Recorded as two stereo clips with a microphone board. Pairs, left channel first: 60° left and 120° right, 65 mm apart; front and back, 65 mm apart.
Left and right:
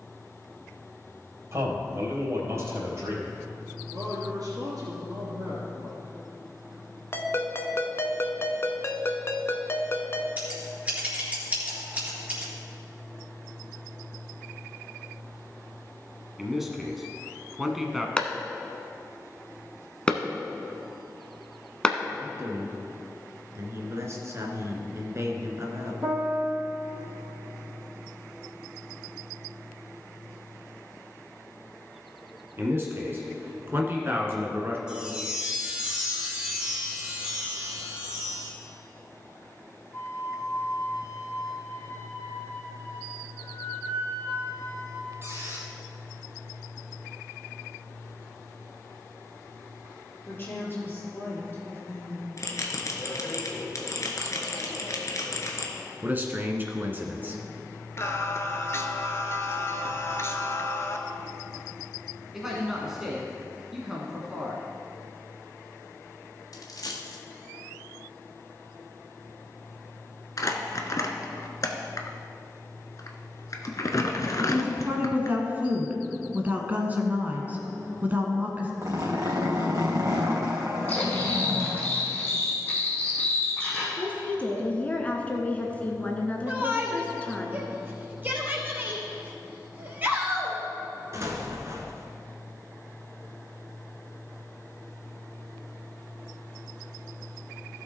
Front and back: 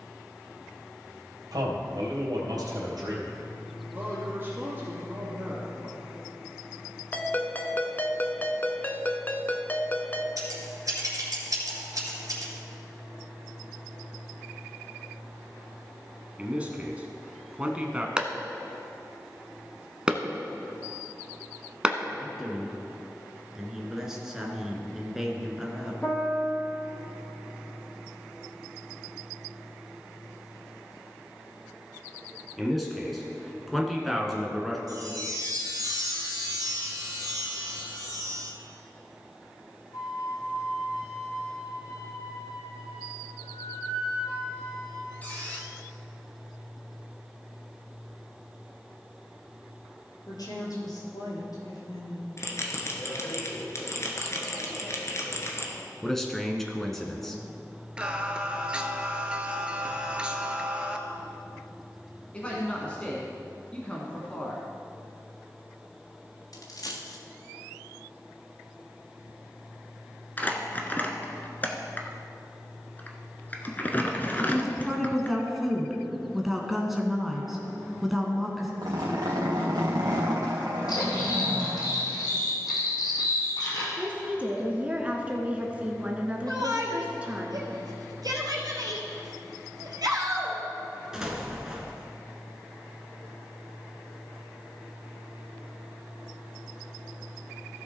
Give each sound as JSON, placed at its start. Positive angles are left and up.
{"t": 1.5, "sound": "a man speaking", "azimuth_deg": -165, "distance_m": 3.5}
{"t": 3.9, "sound": "a woman speaking", "azimuth_deg": -125, "distance_m": 3.0}
{"t": 7.1, "sound": "a ringtone", "azimuth_deg": 45, "distance_m": 0.7}
{"t": 10.4, "sound": "scissors", "azimuth_deg": 180, "distance_m": 3.0}
{"t": 16.4, "sound": "a man speaking", "azimuth_deg": 160, "distance_m": 1.2}
{"t": 18.2, "sound": "a clap", "azimuth_deg": 120, "distance_m": 0.9}
{"t": 22.1, "sound": "a man speaking", "azimuth_deg": -100, "distance_m": 1.6}
{"t": 26.0, "sound": "a piano", "azimuth_deg": -65, "distance_m": 3.0}
{"t": 32.6, "sound": "a man speaking", "azimuth_deg": -85, "distance_m": 1.9}
{"t": 34.9, "sound": "a chime", "azimuth_deg": 165, "distance_m": 2.5}
{"t": 39.9, "sound": "a flute", "azimuth_deg": 5, "distance_m": 2.5}
{"t": 45.2, "sound": "a squeak", "azimuth_deg": -65, "distance_m": 2.0}
{"t": 50.3, "sound": "a woman speaking", "azimuth_deg": 5, "distance_m": 3.0}
{"t": 52.4, "sound": "a bell", "azimuth_deg": 35, "distance_m": 1.5}
{"t": 56.0, "sound": "a man speaking", "azimuth_deg": -80, "distance_m": 1.3}
{"t": 58.0, "sound": "singing", "azimuth_deg": 110, "distance_m": 0.8}
{"t": 62.3, "sound": "a man speaking", "azimuth_deg": -45, "distance_m": 1.5}
{"t": 66.5, "sound": "a dropped coin", "azimuth_deg": 30, "distance_m": 1.9}
{"t": 70.4, "sound": "crumpling", "azimuth_deg": 60, "distance_m": 1.1}
{"t": 74.4, "sound": "a woman speaking", "azimuth_deg": -95, "distance_m": 1.4}
{"t": 78.8, "sound": "a zipper", "azimuth_deg": -165, "distance_m": 3.0}
{"t": 80.9, "sound": "cutlery clinking", "azimuth_deg": -5, "distance_m": 3.0}
{"t": 84.0, "sound": "a woman speaking", "azimuth_deg": 120, "distance_m": 1.5}
{"t": 86.5, "sound": "a shout", "azimuth_deg": 180, "distance_m": 3.0}
{"t": 91.1, "sound": "an explosion", "azimuth_deg": -100, "distance_m": 1.5}